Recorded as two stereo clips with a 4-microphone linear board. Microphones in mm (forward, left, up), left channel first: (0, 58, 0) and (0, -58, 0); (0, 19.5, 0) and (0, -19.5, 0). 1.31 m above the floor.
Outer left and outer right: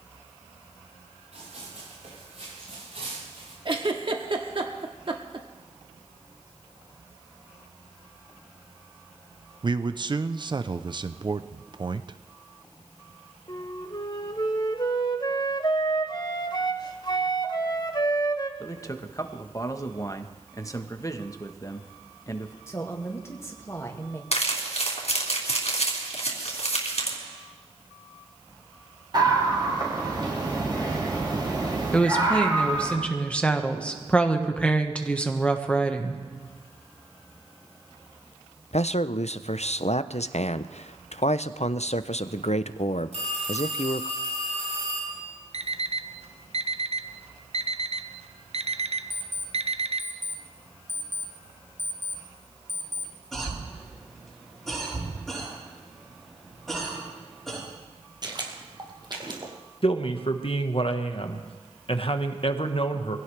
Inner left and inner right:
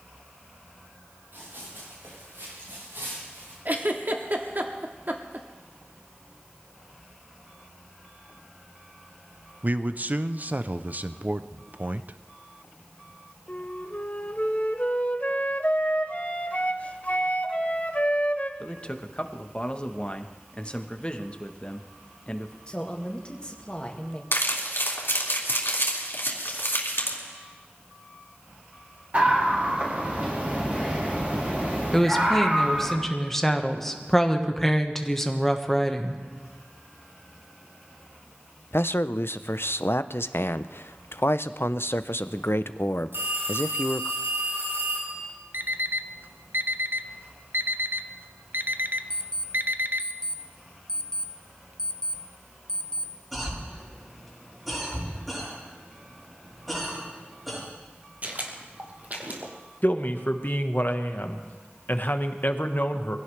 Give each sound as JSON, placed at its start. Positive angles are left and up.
{"t": 1.3, "sound": "running footsteps", "side_deg": -80, "distance_m": 8.5}
{"t": 3.6, "sound": "a giggle", "side_deg": -50, "distance_m": 1.3}
{"t": 9.6, "sound": "a man speaking", "side_deg": -40, "distance_m": 0.5}
{"t": 13.5, "sound": "a flute", "side_deg": 35, "distance_m": 1.2}
{"t": 18.6, "sound": "a man speaking", "side_deg": 30, "distance_m": 1.1}
{"t": 22.7, "sound": "a woman speaking", "side_deg": 25, "distance_m": 2.0}
{"t": 24.3, "sound": "crumpling", "side_deg": 65, "distance_m": 3.0}
{"t": 29.1, "sound": "a scream", "side_deg": -40, "distance_m": 7.0}
{"t": 31.9, "sound": "a woman speaking", "side_deg": 10, "distance_m": 1.3}
{"t": 38.7, "sound": "a man speaking", "side_deg": 70, "distance_m": 0.5}
{"t": 43.1, "sound": "a phone ringing", "side_deg": -75, "distance_m": 8.5}
{"t": 45.5, "sound": "an alarm clock", "side_deg": -60, "distance_m": 0.7}
{"t": 49.1, "sound": "an alarm clock", "side_deg": 15, "distance_m": 1.0}
{"t": 53.3, "sound": "a cough", "side_deg": -5, "distance_m": 6.5}
{"t": 58.2, "sound": "footsteps", "side_deg": -40, "distance_m": 2.0}
{"t": 59.8, "sound": "a man speaking", "side_deg": 50, "distance_m": 1.2}